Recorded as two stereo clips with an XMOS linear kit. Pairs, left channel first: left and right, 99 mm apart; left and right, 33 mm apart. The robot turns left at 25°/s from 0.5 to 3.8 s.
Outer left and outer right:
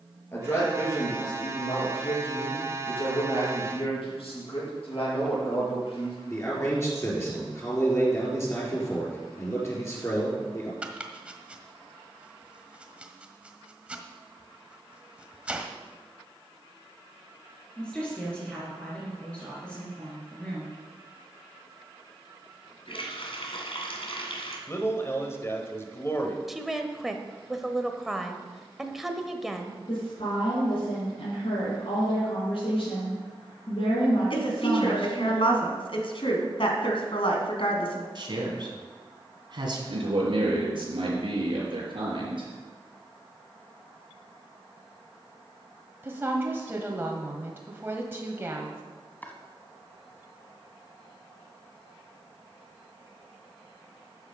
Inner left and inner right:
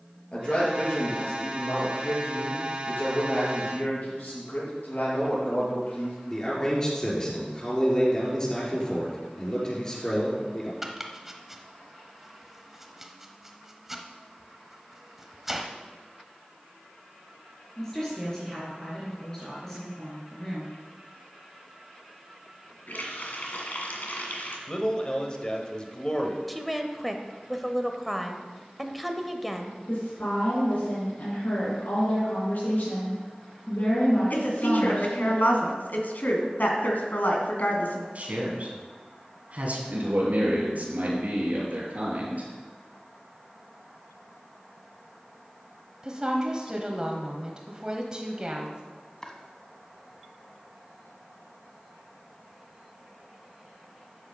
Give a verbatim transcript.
I tried envisioning this, even now it came to me, which I would imagine veering too secret till I know what God will please. The outraged citizen calmly laid down his knife and fork and looked at his frill. The Mister stated he had a private enclosed office in a corner of the room. Little Ellen's death was glorious. She ran quick, with a little cry, and coming again. The spy listened and heard all their conversation, very much It's a feature of the Karen Muslims, it's true, that thirst for life, regardless of... Shares. Has... And what myriads might be of their kind. Cassandra stood a long moment before the two gals.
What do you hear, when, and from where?
0.3 s a man speaking: 155° left, 6 m; by 6.2 s 70° left, 6 m
6.3 s a man speaking: 30° left (ahead or behind), 4.5 m
10.8 s chopping: 10° right (ahead or behind), 1.1 m
17.8 s a woman speaking: 10° left (ahead or behind), 4 m
22.9 s a running tap: 70° left (ahead or behind), 2 m
24.7 s a man speaking: 30° left (ahead or behind), 1.4 m
26.5 s a woman speaking: centre (ahead or behind), 1.0 m
29.9 s a woman speaking: 70° left (ahead or behind), 4 m
34.3 s a woman speaking: 65° left (ahead or behind), 2 m
38.1 s a man speaking: 50° right (ahead or behind), 3 m
39.9 s a man speaking: 55° right (ahead or behind), 5 m
46.0 s a woman speaking: 20° right (ahead or behind), 1.3 m
49.2 s chopping: 20° left (ahead or behind), 1.5 m